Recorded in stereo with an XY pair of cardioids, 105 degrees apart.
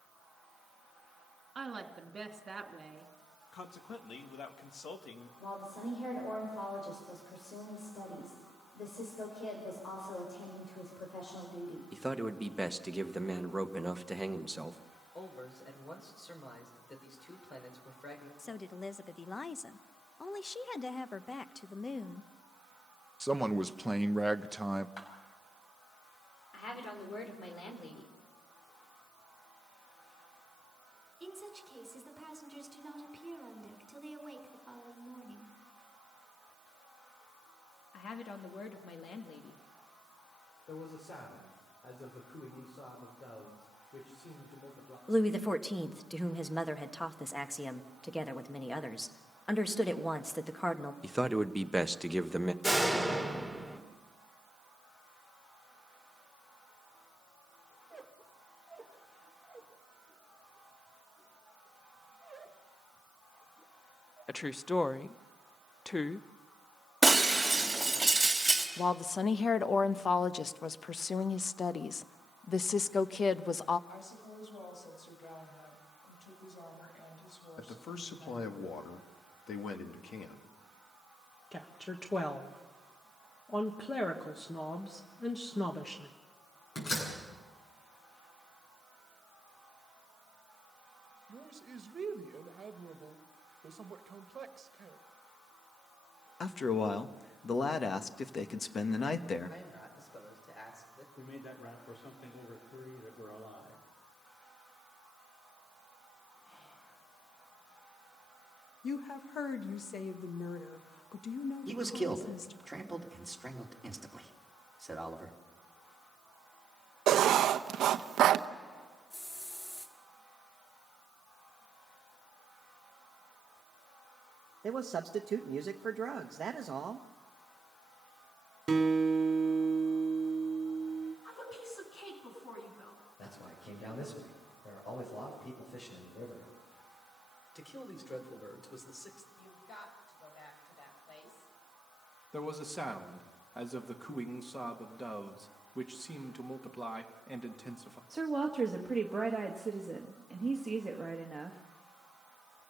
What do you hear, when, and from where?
1.6 s a woman speaking: 30° right, 2.5 m
3.5 s a man speaking: 65° left, 1.9 m
5.4 s a woman speaking: 55° left, 5 m
11.9 s a man speaking: straight ahead, 1.4 m
15.2 s a man speaking: 35° left, 4.5 m
18.4 s a woman speaking: 35° left, 0.9 m
23.2 s a man speaking: 5° right, 0.7 m
25.0 s a clap: 35° left, 7 m
26.5 s a woman speaking: 60° left, 3.5 m
31.2 s a woman speaking: 10° right, 5.5 m
37.9 s a woman speaking: 65° left, 1.5 m
40.7 s a man speaking: 50° left, 3.5 m
45.1 s a woman speaking: 15° left, 1.6 m
51.0 s a man speaking: straight ahead, 0.9 m
52.6 s a door slam: 10° left, 2.5 m
57.9 s a squeak: straight ahead, 2.5 m
64.3 s a woman speaking: 25° left, 0.7 m
67.0 s breaking glass: straight ahead, 3 m
68.8 s a woman speaking: 40° left, 0.8 m
73.9 s a woman speaking: 55° left, 6.5 m
77.6 s a man speaking: 65° left, 1.9 m
81.5 s a woman speaking: 20° left, 1.5 m
86.8 s a door slam: 55° left, 9.5 m
91.3 s a man speaking: 40° right, 1.8 m
96.4 s a man speaking: 45° left, 1.2 m
99.5 s a man speaking: 30° left, 5.5 m
101.2 s a man speaking: 45° left, 3.5 m
106.4 s whispering: 45° left, 8.5 m
108.8 s a woman speaking: 60° left, 1.7 m
111.7 s a man speaking: straight ahead, 3 m
117.1 s writing: 70° right, 0.7 m
119.1 s a hiss: 25° left, 2.5 m
124.6 s a man speaking: 40° right, 1.0 m
128.7 s a guitar: 30° right, 2.5 m
131.2 s a woman speaking: 60° left, 10 m
133.2 s a man speaking: 60° left, 6.5 m
137.6 s a man speaking: 35° left, 4.5 m
139.4 s a woman speaking: 65° left, 5.5 m
142.3 s a man speaking: 5° left, 2 m
148.1 s a woman speaking: 15° right, 1.5 m